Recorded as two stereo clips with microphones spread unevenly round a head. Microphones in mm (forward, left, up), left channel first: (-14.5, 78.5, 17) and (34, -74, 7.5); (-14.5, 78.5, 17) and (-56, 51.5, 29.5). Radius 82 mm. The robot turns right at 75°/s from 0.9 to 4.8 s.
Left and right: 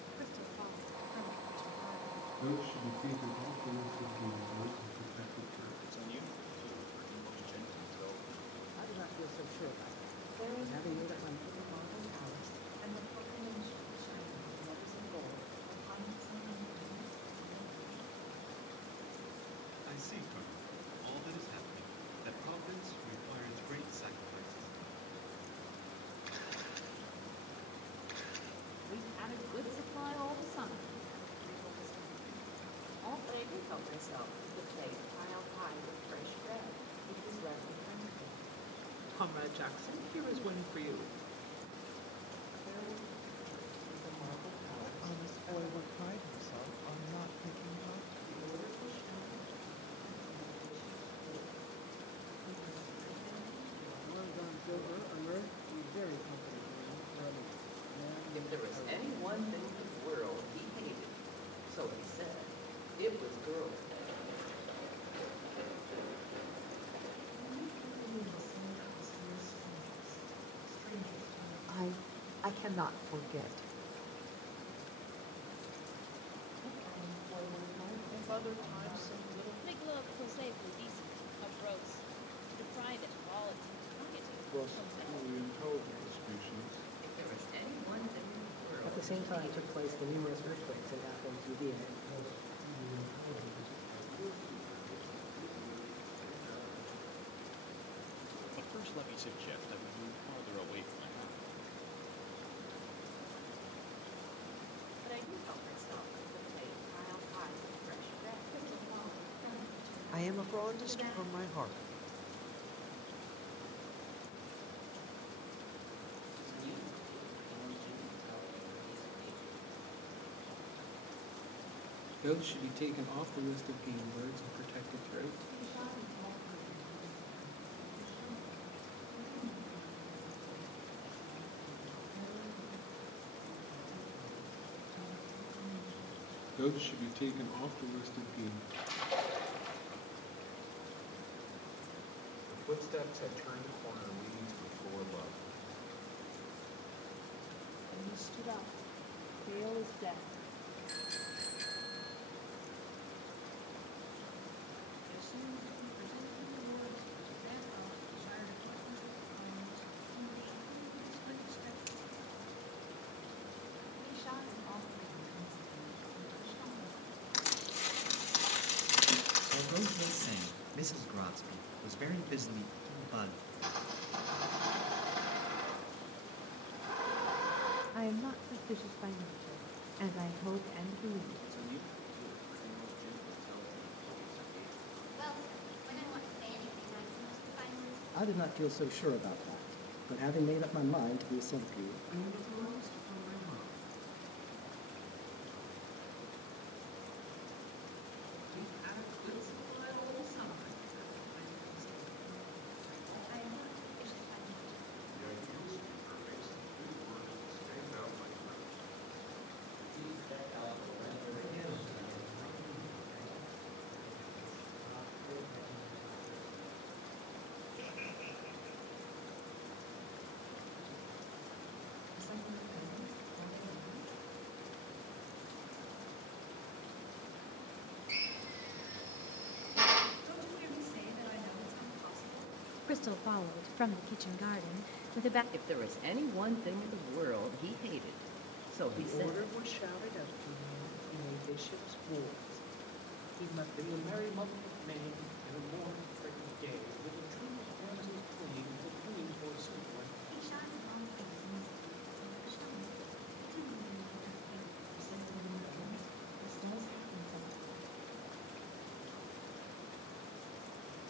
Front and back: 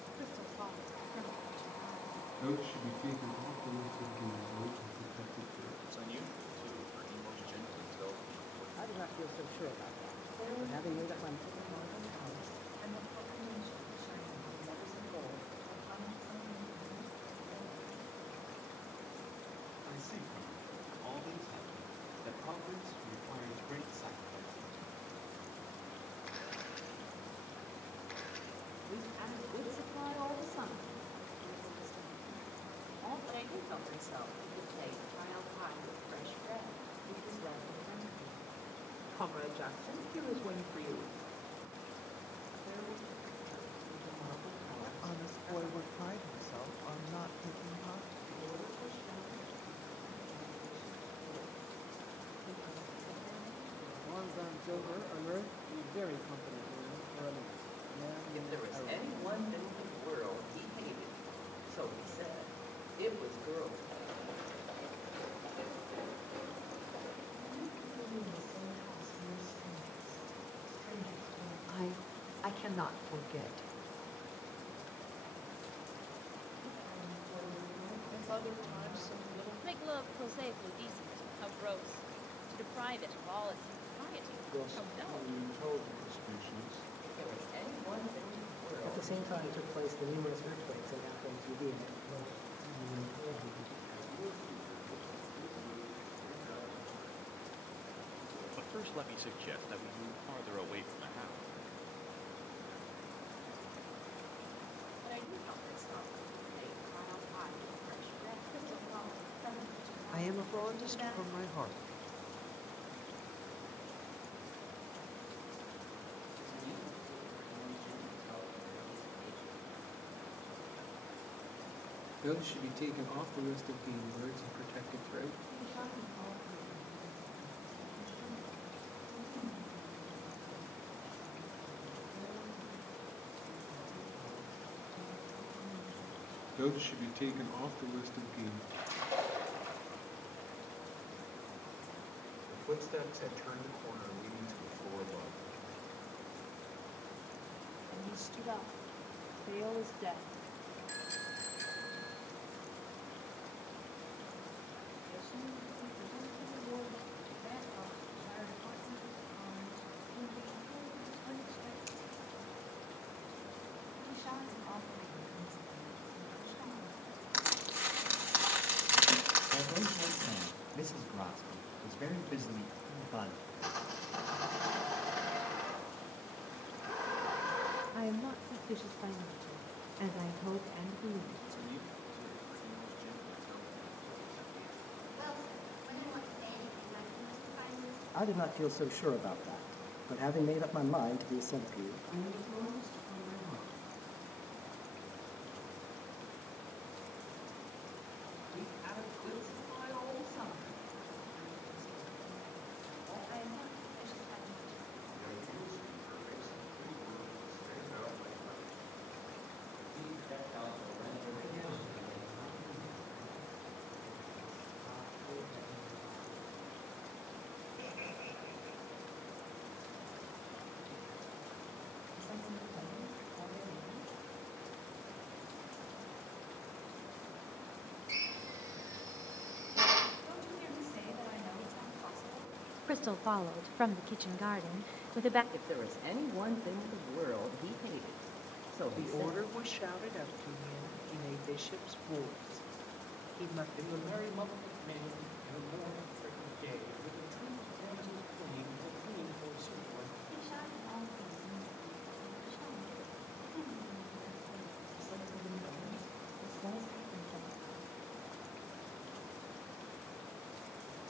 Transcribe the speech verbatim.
Questo qua è la principale. Notes should be treated afterwards with the note and protected church. It's on you to motion to go. I do not feel so sure about that. Having made up my mind on the house, and the proclamation of the shining of the letters in gold upon the sun and the moon. I see from all that is happening that providence requires great sacrifice. We've had a good supply all the summer. All but I did help myself with the plate piled high with fresh bread, which was left in front of me. Comrade Jackson, here is one for you. There was the marble palace. That honest boy would pride himself on not taking coffee. The orders were shown Long gone silver unearthed a very comfortable room for a man. If there was any one thing in the world he hated, so he said, it was girls. I, I cannot forget. If other times so little. Make love prosaically decent, how gross. To deprive it of all its propriety. Well, the intelligent species. If there was any one thing in the world. At the same time took place the numerous earthquakes in Athens, Judea. But first let me suggest that we move farther away from the house. But I do help myself with a plate piled high with fresh bread. I am a frondist from my heart. Notes should be taken off the list of game birds and protected throughout. Notes should be taken off the list of game. The footsteps had turned the corner leading to the floor above. And he stood up, pale as death. As soon as he presented to the Lord, that house desired apartments with columns, whom the improving straight steps. He shot an offering against them, and shot him. As Rose was saying, Missus Grotsby was very busily picking buds. I am not suspicious by nature, as I hope and believe. It's on you, too, for English gently tell the employees of age. Well, sir, when I want to say anything, I must finally... I did not feel so sure about that, but having made up my mind to be a centipede, I am a honest from my heart. We've had a good supply all the summer. I am not suspicious by nature. The ideal speaker makes complete words that stand out like rectangles. These projectiles will run into radios and identify enemies. Something the cousins while they were here? Don't you hear me say that I know it's not possible? Crystal followed from the kitchen garden with a back. If there was any one thing in the world he hated, so he the said. Order was shouted out to him in a bishop's voice. He must in the merry month of May, in the morning break of day, with a troop of damsels playing, and the queen forsooth was. He shot an offering against them, and Krishna, continuing the earthquake. Just like the living cousins, this does happen sometimes.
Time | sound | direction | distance
0.2 | a woman speaking | 85° right | 2.5 m
2.4 | a man speaking | 120° left | 2 m
5.8 | a man speaking | 155° left | 1.7 m
8.8 | a man speaking | 85° left | 0.7 m
10.4 | a woman speaking | 140° right | 2.5 m
16.2 | a woman speaking | 80° right | 3 m
19.9 | a man speaking | 85° right | 1.8 m
26.3 | a camera shutter | 70° right | 6 m
28.9 | a woman speaking | 165° right | 2.0 m
33.3 | a woman speaking | 145° right | 2.5 m
39.1 | a woman speaking | 70° right | 1.1 m
42.6 | a woman speaking | 140° right | 4 m
44.8 | a woman speaking | 60° left | 0.7 m
48.2 | a woman speaking | 120° right | 7.5 m
54.0 | a man speaking | 135° left | 0.8 m
58.3 | a woman speaking | 135° right | 3.5 m
63.9 | running footsteps | 120° right | 6 m
67.4 | a woman speaking | 85° right | 8 m
71.7 | a woman speaking | 20° right | 0.6 m
76.6 | a woman speaking | 150° right | 6.5 m
78.1 | a woman speaking | 145° right | 2 m
79.6 | a woman speaking | 135° left | 0.6 m
84.5 | a man speaking | 145° right | 1.6 m
87.0 | a woman speaking | 80° right | 3.5 m
88.8 | a man speaking | 135° right | 1.6 m
92.1 | a man speaking | 75° right | 5.5 m
93.8 | a man speaking | 140° right | 9 m
98.6 | a man speaking | 150° left | 0.6 m
105.0 | a woman speaking | 150° right | 2.5 m
108.5 | a woman speaking | 120° right | 4.5 m
110.1 | a woman speaking | 20° left | 0.7 m
116.4 | a man speaking | 130° right | 8.5 m
122.2 | a man speaking | 125° right | 1.3 m
125.5 | a woman speaking | 130° right | 8 m
132.1 | a woman speaking | 105° right | 4.5 m
136.6 | a man speaking | 165° left | 1.5 m
138.7 | a splash | 165° right | 6 m
142.5 | a man speaking | straight behind | 3 m
147.9 | a woman speaking | 170° left | 1.4 m
150.9 | a bicycle bell | 160° right | 3.5 m
155.1 | a man speaking | 65° right | 2.0 m
161.9 | a finger snap | 120° right | 1.8 m
164.0 | a woman speaking | 175° right | 4.5 m
167.3 | crushing | 160° left | 1.3 m
169.5 | a man speaking | 50° right | 1.0 m
173.6 | sawing | 135° right | 2.5 m
177.9 | a woman speaking | 150° right | 0.8 m
181.4 | a man speaking | 140° right | 2.5 m
185.2 | a woman speaking | 165° right | 6 m
188.1 | a man speaking | 70° left | 1.0 m
192.1 | a woman speaking | 80° right | 7 m
198.5 | a woman speaking | 80° right | 4.5 m
203.3 | a woman speaking | 125° right | 3.5 m
205.1 | a man speaking | 160° right | 7.5 m
209.9 | a man speaking | 130° right | 6.5 m
211.3 | a man speaking | 115° right | 9 m
217.8 | laughter | 160° right | 10 m
222.2 | a woman speaking | 80° right | 2.5 m
228.1 | a drill | 150° right | 0.7 m
230.2 | a woman speaking | 100° right | 5 m
232.9 | a woman speaking | 145° left | 0.7 m
235.5 | a woman speaking | 105° right | 0.6 m
238.9 | a woman speaking | 125° left | 1.3 m
243.8 | a man speaking | 140° right | 3 m
250.3 | a woman speaking | 75° right | 3 m
254.9 | a woman speaking | 105° right | 9 m
256.4 | a woman speaking | 100° right | 1.4 m